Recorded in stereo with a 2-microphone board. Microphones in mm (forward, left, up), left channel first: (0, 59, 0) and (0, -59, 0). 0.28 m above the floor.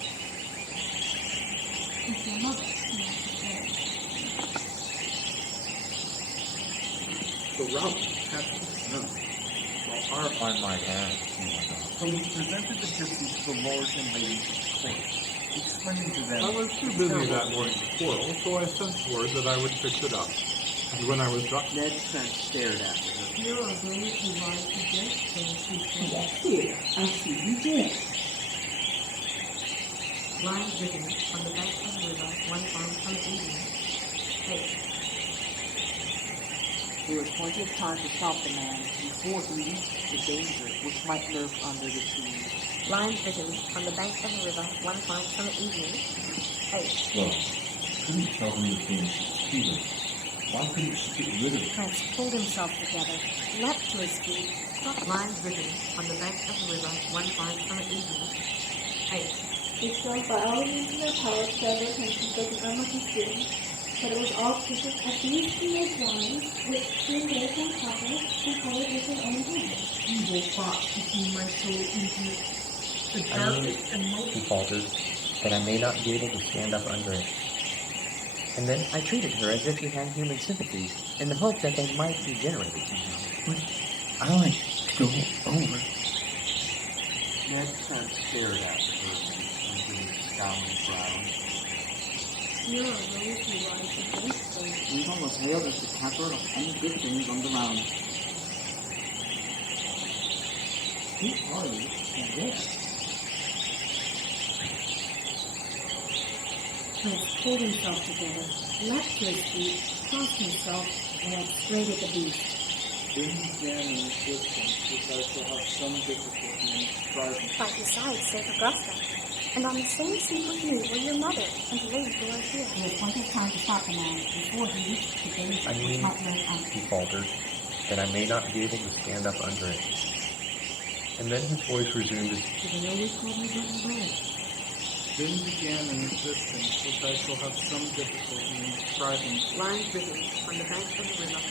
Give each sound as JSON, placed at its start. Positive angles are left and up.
{"t": 2.1, "sound": "a woman speaking", "side_deg": -50, "distance_m": 2.0}
{"t": 7.6, "sound": "a man speaking", "side_deg": -15, "distance_m": 3.5}
{"t": 10.4, "sound": "a man speaking", "side_deg": -10, "distance_m": 1.0}
{"t": 12.0, "sound": "a man speaking", "side_deg": -20, "distance_m": 1.8}
{"t": 16.4, "sound": "a man speaking", "side_deg": -10, "distance_m": 2.0}
{"t": 21.7, "sound": "a man speaking", "side_deg": -40, "distance_m": 2.0}
{"t": 23.4, "sound": "a woman speaking", "side_deg": 5, "distance_m": 3.0}
{"t": 26.0, "sound": "a woman speaking", "side_deg": -30, "distance_m": 6.5}
{"t": 30.4, "sound": "a woman speaking", "side_deg": 5, "distance_m": 3.0}
{"t": 37.1, "sound": "a woman speaking", "side_deg": -40, "distance_m": 2.0}
{"t": 42.9, "sound": "a woman speaking", "side_deg": -25, "distance_m": 1.4}
{"t": 47.1, "sound": "a man speaking", "side_deg": -70, "distance_m": 4.5}
{"t": 51.8, "sound": "a woman speaking", "side_deg": 25, "distance_m": 1.0}
{"t": 55.0, "sound": "a woman speaking", "side_deg": 5, "distance_m": 2.5}
{"t": 59.8, "sound": "a woman speaking", "side_deg": -25, "distance_m": 9.5}
{"t": 65.0, "sound": "a woman speaking", "side_deg": -50, "distance_m": 7.5}
{"t": 70.1, "sound": "a woman speaking", "side_deg": 10, "distance_m": 5.0}
{"t": 73.3, "sound": "a man speaking", "side_deg": 10, "distance_m": 1.3}
{"t": 78.9, "sound": "a man speaking", "side_deg": -5, "distance_m": 0.9}
{"t": 83.5, "sound": "a man speaking", "side_deg": -20, "distance_m": 1.0}
{"t": 87.5, "sound": "a man speaking", "side_deg": -45, "distance_m": 2.5}
{"t": 92.7, "sound": "a woman speaking", "side_deg": -50, "distance_m": 3.0}
{"t": 94.9, "sound": "a man speaking", "side_deg": -45, "distance_m": 2.0}
{"t": 101.2, "sound": "a man speaking", "side_deg": -75, "distance_m": 5.0}
{"t": 107.0, "sound": "a woman speaking", "side_deg": -40, "distance_m": 4.0}
{"t": 113.1, "sound": "a man speaking", "side_deg": -25, "distance_m": 9.0}
{"t": 117.6, "sound": "a woman speaking", "side_deg": -20, "distance_m": 1.1}
{"t": 122.8, "sound": "a woman speaking", "side_deg": -60, "distance_m": 2.5}
{"t": 125.7, "sound": "a man speaking", "side_deg": 10, "distance_m": 1.2}
{"t": 132.6, "sound": "a woman speaking", "side_deg": -25, "distance_m": 2.0}
{"t": 135.2, "sound": "a man speaking", "side_deg": -20, "distance_m": 2.5}
{"t": 139.5, "sound": "a woman speaking", "side_deg": -20, "distance_m": 3.0}